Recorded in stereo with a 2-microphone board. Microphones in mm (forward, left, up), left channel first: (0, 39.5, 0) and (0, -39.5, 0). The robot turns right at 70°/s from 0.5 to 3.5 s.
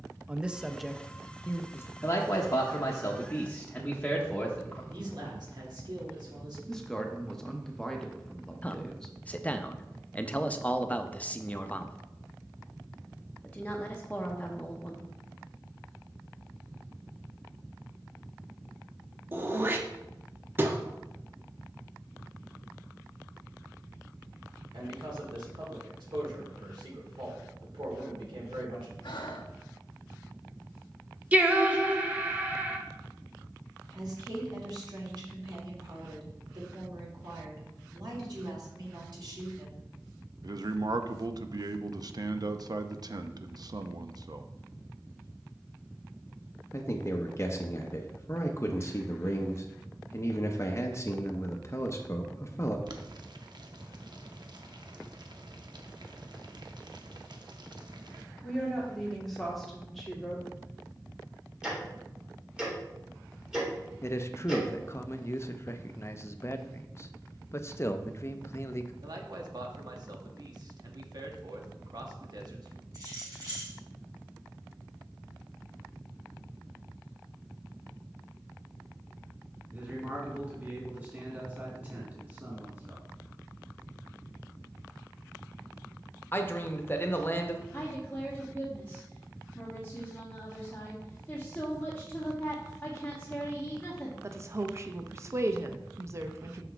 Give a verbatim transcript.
On this subject, here is the I clip. likewise bought for myself a beast, and we fared forth. These lads had skill as well as. This garden was undivided from Come, days. Sit down, and tell us all about this Signor Vampa. But do not let us quarrel about an old woman. And because of this public exposure of her secret fault, the poor woman became very much. As Kate and her strange companion parted, the former inquired, "Why did you ask me not to shoot him?" It is remarkable to be able to stand outside the tent and sun oneself. I think they were guessing at it, for I couldn't see the rings, and even if I had seen them with a telescope, a fellow... "We are not leaving Sawston," she wrote. It is true that common usage recognizes bad dreams, but still, the dream plainly... I likewise bought for myself a beast, and we fared forth and crossed the deserts. It is remarkable to be able to stand outside the tent and sun oneself. I dreamed that in the land of... I declare to goodness, murmured Susan on the other side. There's so much to look at, I can't scarcely eat nothing. Let us hope she will persuade him, observed Winter.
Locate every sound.
0.3 s a man speaking: 20° right, 0.5 m; by 1.9 s 75° left, 0.5 m
2.0 s a man speaking: 55° left, 0.8 m; by 4.8 s 155° left, 0.8 m
4.9 s a man speaking: 65° right (ahead or behind), 2 m
6.7 s a man speaking: 5° left (ahead or behind), 0.6 m
8.6 s a man speaking: 15° left (ahead or behind), 0.5 m
13.4 s a woman speaking: 15° left (ahead or behind), 0.6 m
19.3 s throat clearing: 25° right (ahead or behind), 0.7 m
24.7 s a man speaking: 80° right, 2 m
29.0 s breathing: 80° left, 0.7 m
31.3 s singing: 20° right (ahead or behind), 0.9 m
33.9 s a woman speaking: 65° right (ahead or behind), 2.5 m
40.4 s a man speaking: 55° right (ahead or behind), 0.5 m
46.7 s a man speaking: 35° left (ahead or behind), 0.6 m
52.9 s boiling: 65° right (ahead or behind), 0.6 m
58.4 s a woman speaking: 5° left (ahead or behind), 2 m
61.6 s ticking: 10° right (ahead or behind), 3 m
64.0 s a man speaking: 35° left (ahead or behind), 0.5 m
69.0 s a man speaking: 60° right (ahead or behind), 1.2 m
72.9 s keys jangling: 50° right (ahead or behind), 3.5 m
79.7 s a man speaking: 30° right (ahead or behind), 2.5 m
86.3 s a man speaking: 25° left (ahead or behind), 0.8 m
87.7 s a woman speaking: 20° left (ahead or behind), 1.7 m
94.2 s a woman speaking: 40° right (ahead or behind), 0.5 m